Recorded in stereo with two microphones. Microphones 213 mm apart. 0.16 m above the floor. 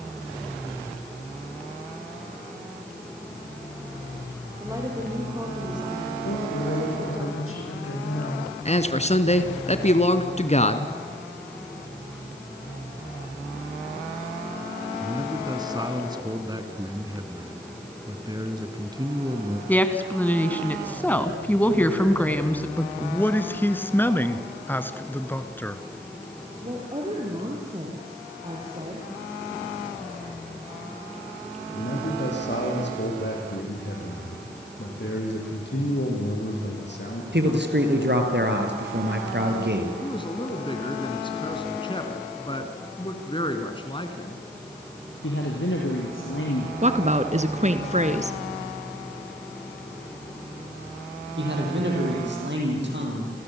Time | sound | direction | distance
4.6 | a woman speaking | 15° right (ahead or behind) | 7 m
6.2 | a woman speaking | 80° left | 7.5 m
8.7 | a man speaking | 30° left (ahead or behind) | 1.6 m
15.0 | a man speaking | 20° right (ahead or behind) | 1.9 m
19.7 | a woman speaking | 10° left (ahead or behind) | 1.7 m
22.8 | a man speaking | 10° left (ahead or behind) | 1.6 m
26.6 | a woman speaking | 30° right (ahead or behind) | 4.5 m
31.7 | a man speaking | 55° left (ahead or behind) | 6.5 m
37.3 | a man speaking | 55° right (ahead or behind) | 4 m
40.0 | a man speaking | 25° left (ahead or behind) | 2.0 m
45.2 | a man speaking | 70° left (ahead or behind) | 3.5 m
46.8 | a woman speaking | 35° right (ahead or behind) | 1.5 m
51.4 | a man speaking | 60° right (ahead or behind) | 7.5 m